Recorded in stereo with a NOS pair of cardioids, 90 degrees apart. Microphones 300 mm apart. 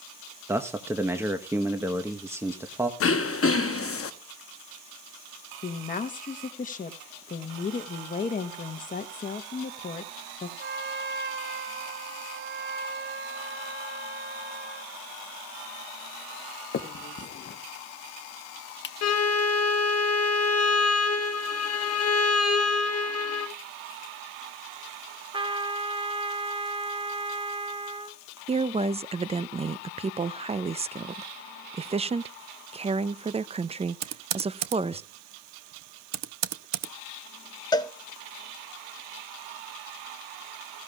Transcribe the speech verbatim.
Thus, up to the measure of human ability, he seems to fall. Being masters of the ship, they immediately weighed anchor and set sail from the port. The Here was evidently a people highly skilled, efficient, caring for their country as a florist.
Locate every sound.
0.5 s a man speaking: 10° right, 1.0 m
3.0 s throat clearing: 50° left, 0.9 m
5.6 s a woman speaking: 30° left, 1.0 m
10.6 s a trumpet: 45° right, 1.8 m
16.7 s a finger snap: 40° left, 1.1 m
19.0 s a violin: 55° left, 0.7 m
25.3 s a trumpet: 15° right, 0.9 m
28.5 s a woman speaking: 20° right, 0.5 m
34.0 s typing on a keyboard: 70° right, 0.7 m
37.7 s a cowbell: 15° left, 0.9 m